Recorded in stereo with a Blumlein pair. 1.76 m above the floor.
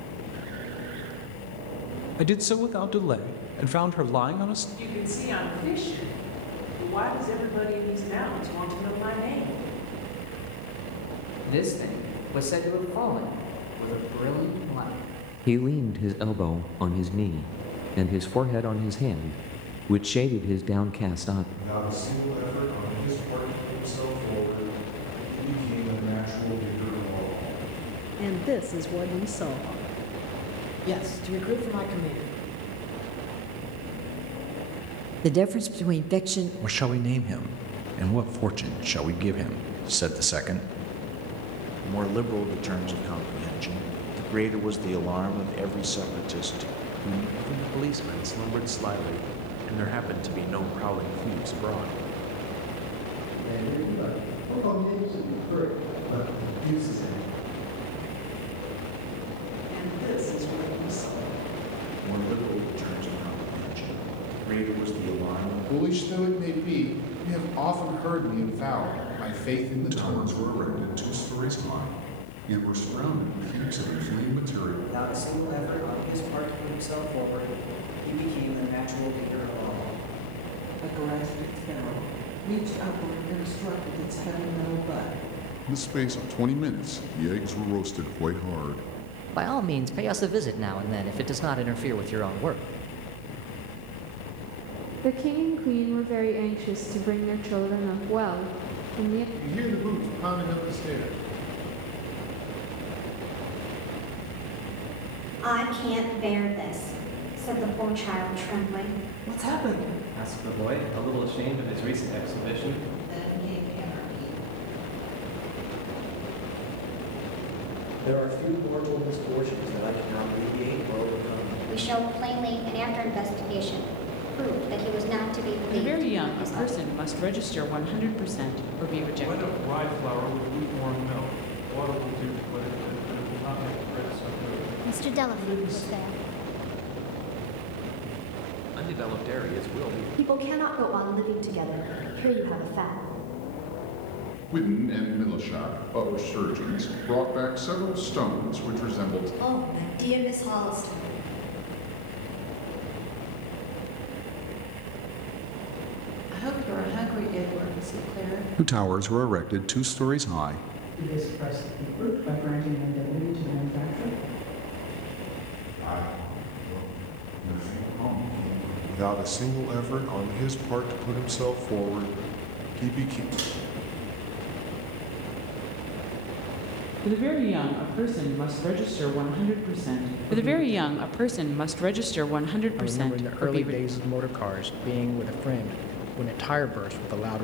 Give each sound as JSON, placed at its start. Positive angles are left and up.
{"t": 2.2, "sound": "a man speaking", "azimuth_deg": 50, "distance_m": 0.7}
{"t": 4.8, "sound": "a woman speaking", "azimuth_deg": 55, "distance_m": 4.0}
{"t": 11.5, "sound": "a man speaking", "azimuth_deg": 60, "distance_m": 1.8}
{"t": 15.5, "sound": "a man speaking", "azimuth_deg": 15, "distance_m": 0.5}
{"t": 21.6, "sound": "a man speaking", "azimuth_deg": 70, "distance_m": 4.5}
{"t": 28.2, "sound": "a woman speaking", "azimuth_deg": 25, "distance_m": 0.7}
{"t": 30.9, "sound": "a man speaking", "azimuth_deg": 35, "distance_m": 1.9}
{"t": 35.2, "sound": "a woman speaking", "azimuth_deg": -30, "distance_m": 0.7}
{"t": 36.6, "sound": "a man speaking", "azimuth_deg": -25, "distance_m": 0.9}
{"t": 41.8, "sound": "a man speaking", "azimuth_deg": -5, "distance_m": 1.2}
{"t": 47.4, "sound": "a man speaking", "azimuth_deg": -40, "distance_m": 1.2}
{"t": 53.4, "sound": "a man speaking", "azimuth_deg": 70, "distance_m": 3.0}
{"t": 59.7, "sound": "a woman speaking", "azimuth_deg": 55, "distance_m": 4.0}
{"t": 62.0, "sound": "a man speaking", "azimuth_deg": -50, "distance_m": 3.0}
{"t": 65.7, "sound": "a man speaking", "azimuth_deg": 35, "distance_m": 3.0}
{"t": 69.8, "sound": "a man speaking", "azimuth_deg": -55, "distance_m": 2.5}
{"t": 74.8, "sound": "a man speaking", "azimuth_deg": 60, "distance_m": 3.0}
{"t": 80.8, "sound": "a woman speaking", "azimuth_deg": -20, "distance_m": 2.5}
{"t": 85.7, "sound": "a man speaking", "azimuth_deg": 25, "distance_m": 0.8}
{"t": 89.4, "sound": "a man speaking", "azimuth_deg": -30, "distance_m": 0.9}
{"t": 95.0, "sound": "a woman speaking", "azimuth_deg": -40, "distance_m": 0.8}
{"t": 99.3, "sound": "a man speaking", "azimuth_deg": 0, "distance_m": 2.5}
{"t": 105.4, "sound": "a woman speaking", "azimuth_deg": -10, "distance_m": 6.0}
{"t": 109.3, "sound": "a man speaking", "azimuth_deg": -30, "distance_m": 3.0}
{"t": 113.0, "sound": "a woman speaking", "azimuth_deg": 40, "distance_m": 4.5}
{"t": 118.0, "sound": "a man speaking", "azimuth_deg": 60, "distance_m": 3.0}
{"t": 121.7, "sound": "a woman speaking", "azimuth_deg": -15, "distance_m": 4.0}
{"t": 125.7, "sound": "a woman speaking", "azimuth_deg": 35, "distance_m": 1.7}
{"t": 129.2, "sound": "a man speaking", "azimuth_deg": 40, "distance_m": 3.5}
{"t": 134.8, "sound": "a woman speaking", "azimuth_deg": 50, "distance_m": 0.6}
{"t": 138.8, "sound": "a man speaking", "azimuth_deg": -35, "distance_m": 1.7}
{"t": 140.2, "sound": "a woman speaking", "azimuth_deg": -65, "distance_m": 1.2}
{"t": 144.5, "sound": "a man speaking", "azimuth_deg": 30, "distance_m": 2.5}
{"t": 149.4, "sound": "a woman speaking", "azimuth_deg": 65, "distance_m": 2.5}
{"t": 156.3, "sound": "a woman speaking", "azimuth_deg": -20, "distance_m": 3.5}
{"t": 158.6, "sound": "a man speaking", "azimuth_deg": -25, "distance_m": 0.6}
{"t": 161.0, "sound": "a man speaking", "azimuth_deg": 30, "distance_m": 5.0}
{"t": 165.6, "sound": "a man speaking", "azimuth_deg": 60, "distance_m": 2.5}
{"t": 168.9, "sound": "a man speaking", "azimuth_deg": -20, "distance_m": 1.4}
{"t": 173.3, "sound": "a microwave", "azimuth_deg": -60, "distance_m": 2.5}
{"t": 177.1, "sound": "a woman speaking", "azimuth_deg": -15, "distance_m": 1.9}
{"t": 180.3, "sound": "a woman speaking", "azimuth_deg": 5, "distance_m": 0.8}
{"t": 182.8, "sound": "a man speaking", "azimuth_deg": 25, "distance_m": 0.7}